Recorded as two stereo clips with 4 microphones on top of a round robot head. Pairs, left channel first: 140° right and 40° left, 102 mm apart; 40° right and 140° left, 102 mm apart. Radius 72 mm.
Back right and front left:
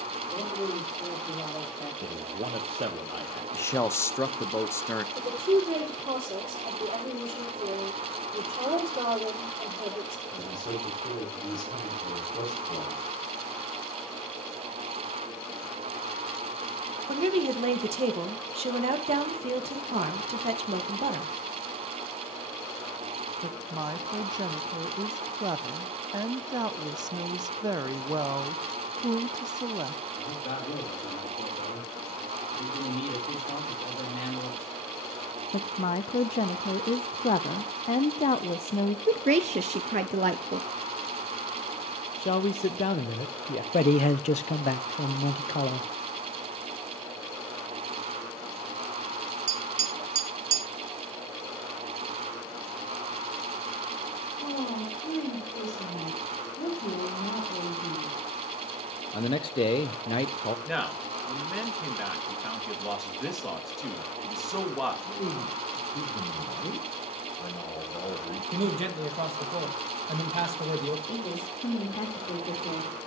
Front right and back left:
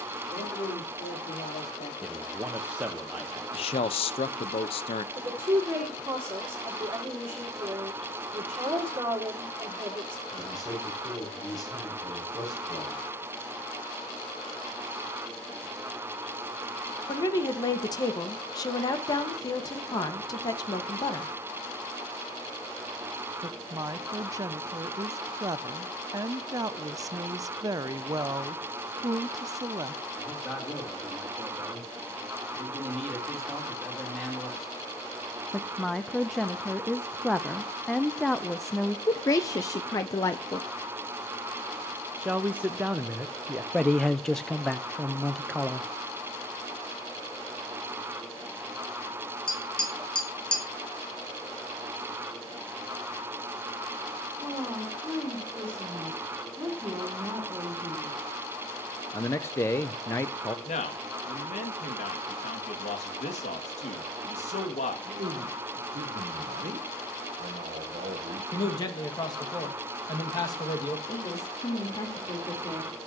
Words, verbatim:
One of several items. Shell struck the boat's stern. The two great apostles of the ammunition field were Charles Darwin and Herbert Spencer. And so the crew of these chemicals was formed. When Ruby had laid the table, she went out down the field to the farm to fetch milk and butter. But my progenitor is clever, and doubtless knows very well whom to select. God will, my poor brother. You will need a fish pump as every man works. But my progenitor is clever, and doubtless knows... Good gracious, she cried, delightful. Shall we sit down a minute? Yeah. Freddie has just come back from Monte Carlo. On the next day, Knight called. Now, when the man came back and found he had lost this ox too, he was so wild. You mean give him money? When all all agreed? He moved gently across the floor and then passed toward the opening. It was homeopathically prepared.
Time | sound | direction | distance
0.3 | a man speaking | 65° right | 4 m
2.0 | a man speaking | 65° left | 1.2 m
3.5 | a man speaking | 75° right | 0.6 m
5.2 | a woman speaking | 75° left | 4.5 m
10.3 | a man speaking | 95° right | 7.5 m
17.1 | a woman speaking | 15° left | 1.6 m
23.4 | a woman speaking | 85° left | 0.5 m
30.1 | a man speaking | 125° right | 4 m
35.5 | a woman speaking | 125° right | 0.7 m
39.1 | a woman speaking | 20° left | 0.6 m
42.2 | a man speaking | 145° right | 0.7 m
43.7 | a man speaking | 125° right | 0.5 m
49.5 | tapping | 45° left | 2 m
54.4 | a woman speaking | 145° right | 3 m
59.1 | a man speaking | 105° right | 0.5 m
60.6 | a man speaking | 50° right | 2.5 m
65.0 | a man speaking | 165° left | 1.8 m
68.5 | a man speaking | 15° left | 2 m
71.1 | a woman speaking | 100° right | 4 m